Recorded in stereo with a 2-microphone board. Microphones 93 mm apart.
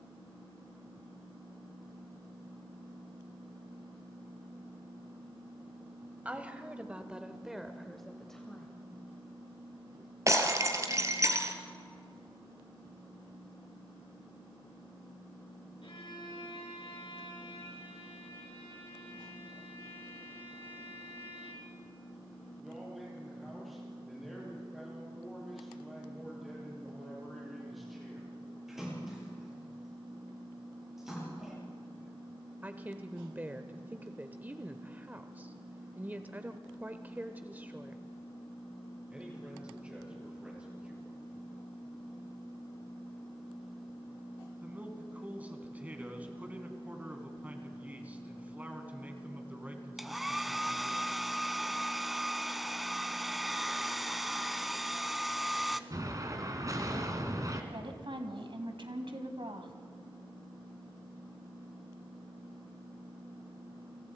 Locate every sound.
6.2 s a woman speaking: 15° right (ahead or behind), 2 m; by 8.7 s 10° left (ahead or behind), 2 m
10.3 s breaking glass: 35° right (ahead or behind), 1.9 m
15.8 s a violin: 70° left (ahead or behind), 5.5 m
22.6 s a man speaking: centre (ahead or behind), 9.5 m
28.7 s a splash: 5° right (ahead or behind), 9 m
32.6 s a woman speaking: 20° right (ahead or behind), 1.0 m
39.1 s a man speaking: 15° right (ahead or behind), 7 m
44.6 s a man speaking: 15° right (ahead or behind), 3 m
50.0 s a hair dryer: centre (ahead or behind), 0.9 m
55.9 s an explosion: 40° right (ahead or behind), 2 m
57.7 s a woman speaking: 60° right (ahead or behind), 2 m